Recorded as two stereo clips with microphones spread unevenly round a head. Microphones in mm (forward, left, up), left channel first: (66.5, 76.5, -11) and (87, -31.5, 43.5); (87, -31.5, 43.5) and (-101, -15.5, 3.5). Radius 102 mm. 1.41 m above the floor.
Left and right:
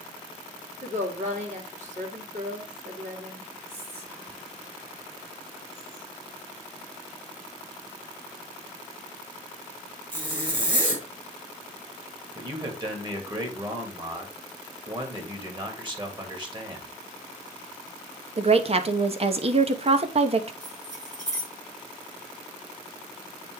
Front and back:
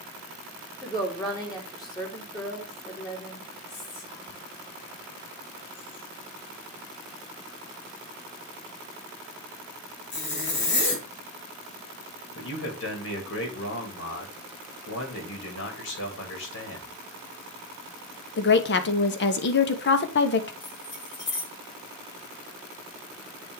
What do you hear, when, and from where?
0.8 s a woman speaking: 75° right, 3 m
3.7 s whispering: 55° right, 6 m
10.1 s a zipper: 35° right, 4 m
12.3 s a man speaking: 30° right, 3 m
18.4 s a woman speaking: 40° right, 1.1 m
20.6 s keys jangling: 30° right, 6 m